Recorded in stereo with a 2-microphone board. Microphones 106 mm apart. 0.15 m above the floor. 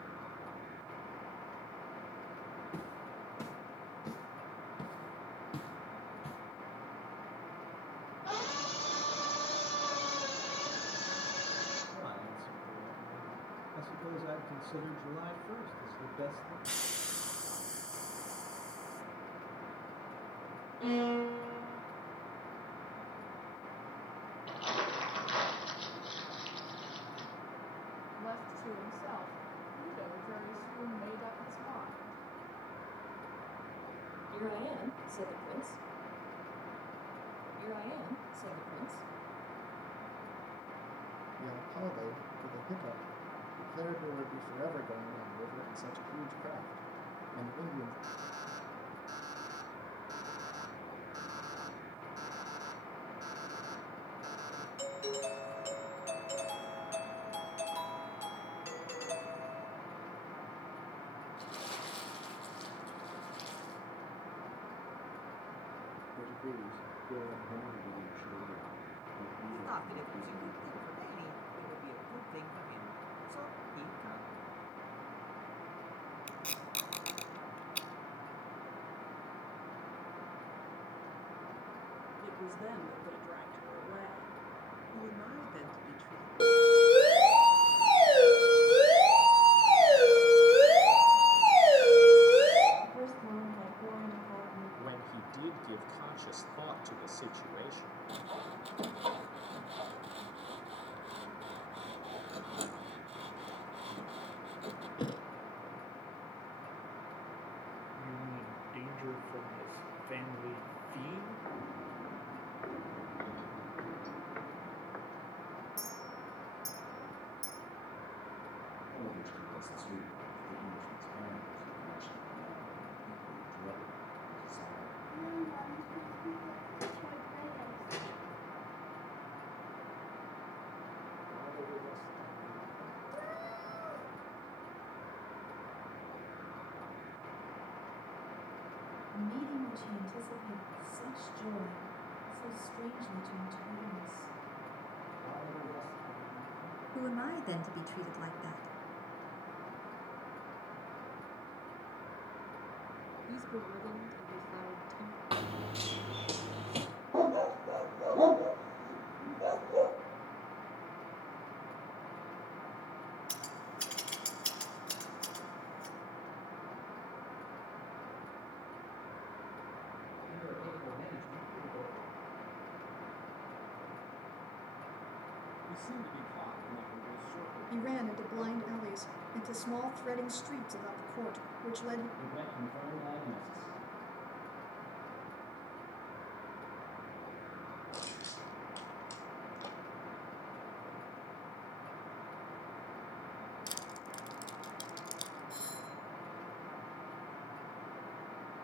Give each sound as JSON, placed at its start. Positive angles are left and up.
{"t": 2.7, "sound": "footsteps", "side_deg": 20, "distance_m": 3.0}
{"t": 8.2, "sound": "a scream", "side_deg": 75, "distance_m": 6.5}
{"t": 11.9, "sound": "a man speaking", "side_deg": -45, "distance_m": 2.0}
{"t": 16.6, "sound": "a hiss", "side_deg": 10, "distance_m": 2.0}
{"t": 20.8, "sound": "a violin", "side_deg": 60, "distance_m": 5.5}
{"t": 24.5, "sound": "crumpling", "side_deg": 65, "distance_m": 5.0}
{"t": 28.2, "sound": "a woman speaking", "side_deg": 25, "distance_m": 5.5}
{"t": 34.3, "sound": "a woman speaking", "side_deg": 45, "distance_m": 3.5}
{"t": 37.6, "sound": "a woman speaking", "side_deg": -35, "distance_m": 3.5}
{"t": 41.4, "sound": "a man speaking", "side_deg": -45, "distance_m": 1.7}
{"t": 48.0, "sound": "an alarm clock", "side_deg": -35, "distance_m": 3.0}
{"t": 54.8, "sound": "a doorbell", "side_deg": -25, "distance_m": 2.5}
{"t": 61.4, "sound": "crumpling", "side_deg": 65, "distance_m": 6.0}
{"t": 66.2, "sound": "a man speaking", "side_deg": -10, "distance_m": 3.0}
{"t": 69.5, "sound": "a man speaking", "side_deg": -25, "distance_m": 1.2}
{"t": 76.3, "sound": "tape being pulled", "side_deg": 15, "distance_m": 0.5}
{"t": 82.2, "sound": "a woman speaking", "side_deg": -10, "distance_m": 2.0}
{"t": 84.9, "sound": "a woman speaking", "side_deg": 5, "distance_m": 1.8}
{"t": 86.4, "sound": "a siren", "side_deg": 55, "distance_m": 3.5}
{"t": 92.8, "sound": "a woman speaking", "side_deg": 30, "distance_m": 4.5}
{"t": 94.8, "sound": "a man speaking", "side_deg": -35, "distance_m": 1.3}
{"t": 98.1, "sound": "sawing", "side_deg": -80, "distance_m": 1.1}
{"t": 105.0, "sound": "a thud", "side_deg": 55, "distance_m": 0.8}
{"t": 108.0, "sound": "a man speaking", "side_deg": -15, "distance_m": 3.0}
{"t": 111.5, "sound": "footsteps", "side_deg": 50, "distance_m": 1.6}
{"t": 115.8, "sound": "a clink", "side_deg": 35, "distance_m": 5.5}
{"t": 118.9, "sound": "a man speaking", "side_deg": 65, "distance_m": 7.0}
{"t": 125.0, "sound": "a child speaking", "side_deg": 25, "distance_m": 4.5}
{"t": 131.3, "sound": "a man speaking", "side_deg": -35, "distance_m": 1.5}
{"t": 133.1, "sound": "a cat meowing", "side_deg": 0, "distance_m": 2.0}
{"t": 139.1, "sound": "a woman speaking", "side_deg": 45, "distance_m": 6.0}
{"t": 145.2, "sound": "a man speaking", "side_deg": 70, "distance_m": 8.0}
{"t": 146.9, "sound": "a woman speaking", "side_deg": 30, "distance_m": 1.6}
{"t": 153.3, "sound": "a woman speaking", "side_deg": -35, "distance_m": 1.6}
{"t": 155.3, "sound": "running footsteps", "side_deg": -65, "distance_m": 1.0}
{"t": 157.1, "sound": "a dog barking", "side_deg": -35, "distance_m": 1.3}
{"t": 163.3, "sound": "scissors", "side_deg": 10, "distance_m": 2.5}
{"t": 170.3, "sound": "a man speaking", "side_deg": 70, "distance_m": 8.0}
{"t": 175.7, "sound": "a man speaking", "side_deg": 55, "distance_m": 3.0}
{"t": 177.7, "sound": "a woman speaking", "side_deg": -5, "distance_m": 1.8}
{"t": 182.2, "sound": "a man speaking", "side_deg": 75, "distance_m": 5.5}
{"t": 187.9, "sound": "crushing", "side_deg": 25, "distance_m": 1.5}
{"t": 193.7, "sound": "crushing", "side_deg": 50, "distance_m": 1.0}
{"t": 195.5, "sound": "a doorbell", "side_deg": 50, "distance_m": 2.5}